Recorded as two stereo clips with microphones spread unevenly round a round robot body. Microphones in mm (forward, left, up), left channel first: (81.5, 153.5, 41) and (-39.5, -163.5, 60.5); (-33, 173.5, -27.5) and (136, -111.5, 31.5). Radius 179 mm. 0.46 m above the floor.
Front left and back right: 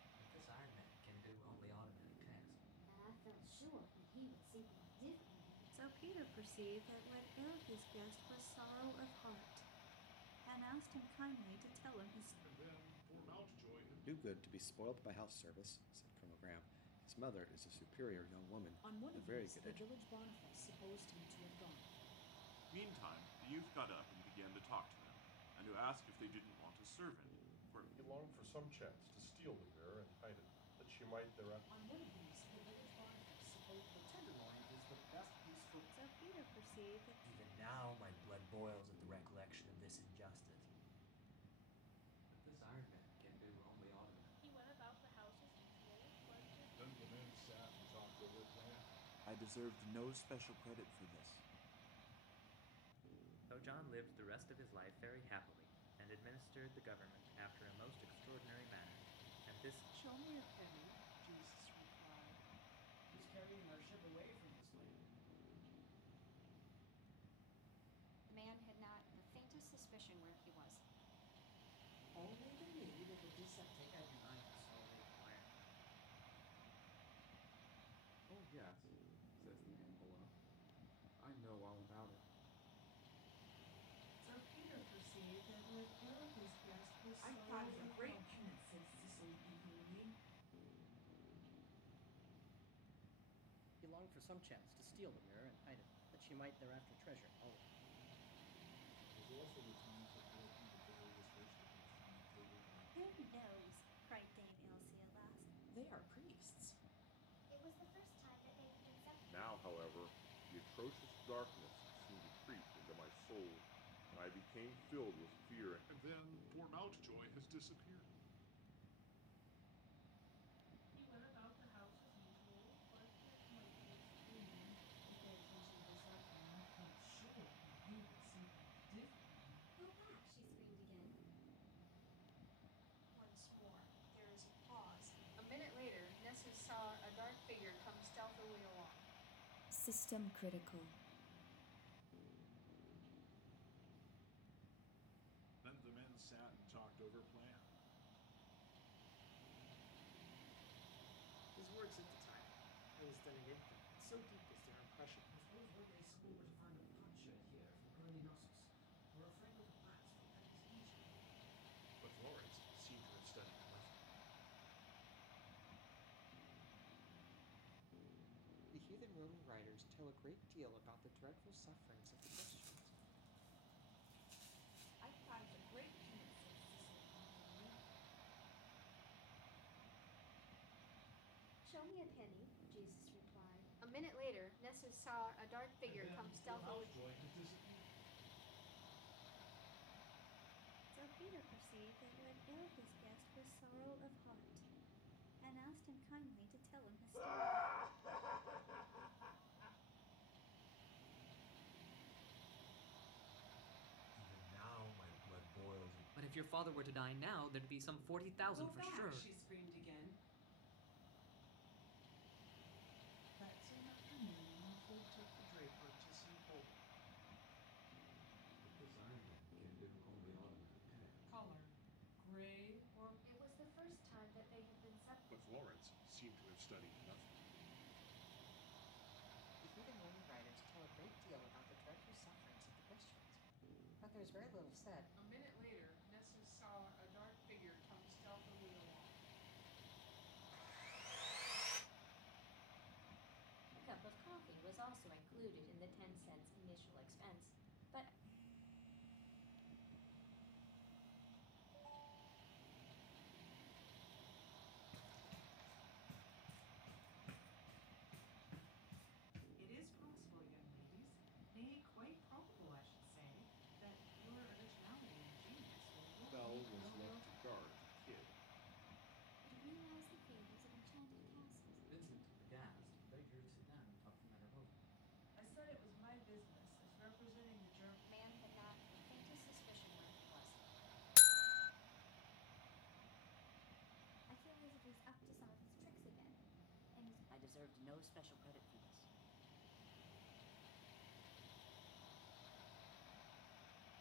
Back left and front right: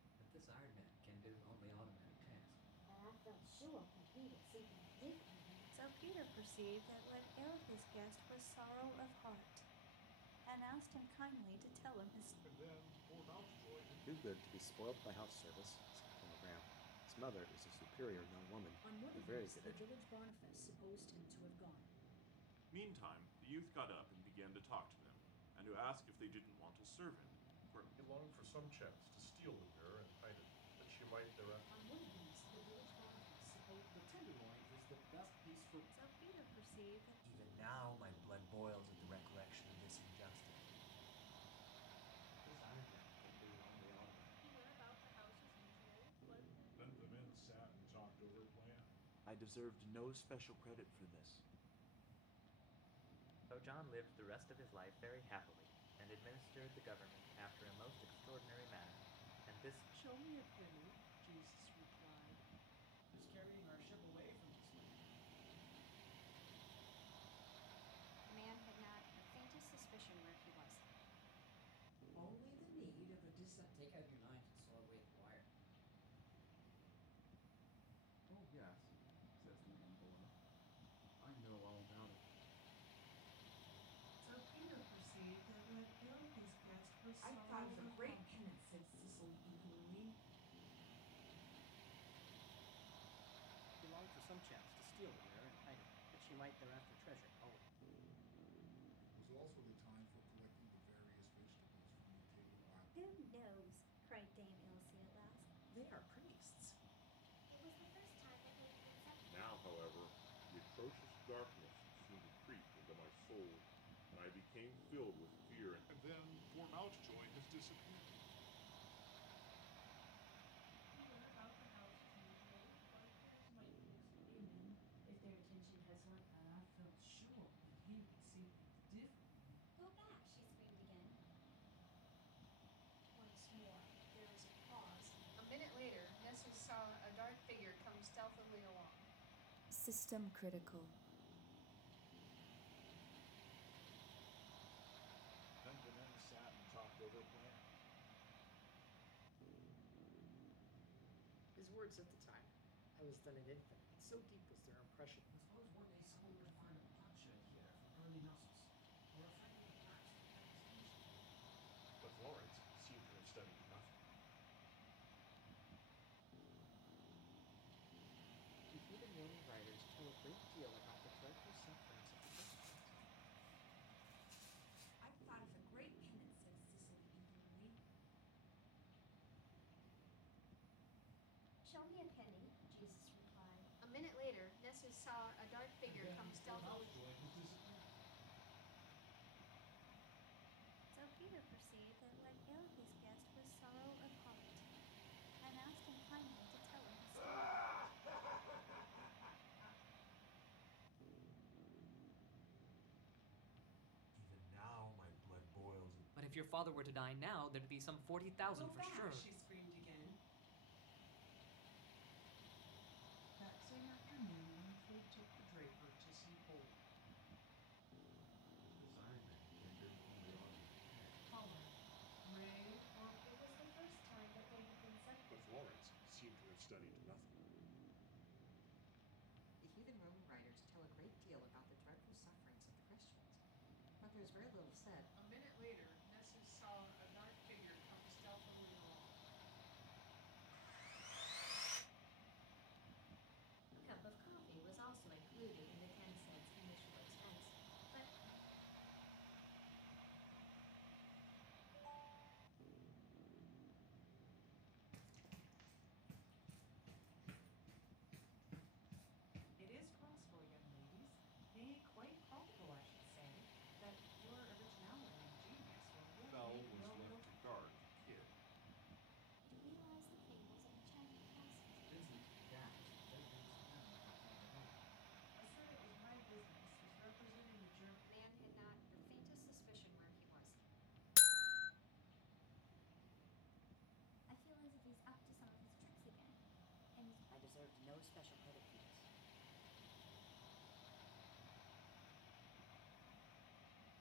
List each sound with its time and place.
0.2 s a man speaking: 135° right, 4 m
2.9 s a woman speaking: 150° right, 2 m
5.7 s a woman speaking: 65° right, 1.2 m
12.4 s a man speaking: 150° right, 1.9 m
14.1 s a man speaking: 80° left, 0.7 m
18.8 s a woman speaking: 125° left, 1.5 m
22.7 s a man speaking: 105° right, 1.1 m
28.0 s a man speaking: 40° right, 2.5 m
31.7 s a woman speaking: 175° left, 3.5 m
33.9 s a man speaking: 120° right, 3 m
35.9 s a woman speaking: 135° left, 1.1 m
37.2 s a man speaking: 50° right, 2.5 m
42.3 s a man speaking: 90° right, 2 m
44.4 s a woman speaking: 115° right, 1.6 m
46.8 s a man speaking: 170° left, 1.9 m
49.3 s a man speaking: 170° left, 0.7 m
53.5 s a man speaking: 160° right, 1.1 m
59.9 s a woman speaking: 115° right, 1.1 m
63.1 s a man speaking: 95° right, 6 m
68.3 s a woman speaking: 85° right, 1.6 m
72.2 s a woman speaking: 165° left, 3.5 m
73.7 s a man speaking: 135° right, 4.5 m
78.3 s a man speaking: 160° left, 1.4 m
84.2 s a woman speaking: 85° right, 8.5 m
87.2 s a woman speaking: 100° right, 2.5 m
93.8 s a man speaking: 90° right, 0.8 m
99.0 s a man speaking: 45° right, 4 m
103.0 s a woman speaking: 135° right, 1.5 m
105.7 s a woman speaking: 130° left, 1.5 m
107.5 s a woman speaking: 110° right, 6 m
109.3 s a man speaking: 140° left, 0.8 m
115.9 s a man speaking: 80° right, 1.2 m
121.0 s a woman speaking: 125° right, 6 m
124.3 s a woman speaking: 115° right, 2.5 m
126.3 s a woman speaking: 100° right, 8.5 m
129.8 s a woman speaking: 55° right, 7.5 m
133.1 s a woman speaking: 135° right, 3.5 m
135.4 s a woman speaking: 50° right, 3 m
139.7 s a woman speaking: 30° left, 0.9 m
145.6 s a man speaking: 145° right, 1.7 m
151.6 s a man speaking: 100° left, 1.6 m
155.3 s a man speaking: 55° right, 6 m
162.0 s a man speaking: 160° right, 2 m
168.7 s a man speaking: straight behind, 1.1 m
172.0 s footsteps: 135° right, 1.4 m; by 174.9 s 175° right, 3 m
175.0 s a woman speaking: 170° left, 4.5 m
181.6 s a woman speaking: 140° left, 3.5 m
183.8 s a woman speaking: 160° left, 1.5 m
185.9 s a man speaking: 100° right, 4 m
190.9 s a woman speaking: 45° right, 1.5 m
197.1 s laughter: 145° left, 2.5 m
204.1 s a man speaking: 65° right, 4.5 m
206.2 s a man speaking: 80° right, 0.9 m
208.5 s a woman speaking: 90° right, 9 m
213.4 s a woman speaking: 100° left, 2.5 m
218.6 s a man speaking: 45° right, 4 m
221.3 s a woman speaking: 110° left, 3 m
223.2 s a woman speaking: 80° right, 3 m
225.3 s a man speaking: 115° right, 1.3 m
229.6 s a man speaking: 160° left, 4 m
235.2 s a woman speaking: 75° right, 7 m
240.5 s sawing: 165° left, 5 m
243.8 s a woman speaking: 170° left, 3 m
248.2 s a phone buzzing: 95° right, 9 m
251.7 s a ringtone: 100° right, 8.5 m
254.9 s running footsteps: 80° right, 1.8 m; by 259.5 s 130° right, 4.5 m
259.6 s a woman speaking: 155° right, 3 m
266.3 s a man speaking: 50° right, 1.9 m
269.4 s a woman speaking: 50° right, 2 m
271.9 s a man speaking: 85° right, 7.5 m
275.4 s a woman speaking: 115° right, 6.5 m
278.0 s a woman speaking: 110° left, 2.5 m
281.2 s a buzzer: 65° left, 0.6 m
284.3 s a woman speaking: 150° left, 3.5 m
287.3 s a man speaking: 160° left, 1.3 m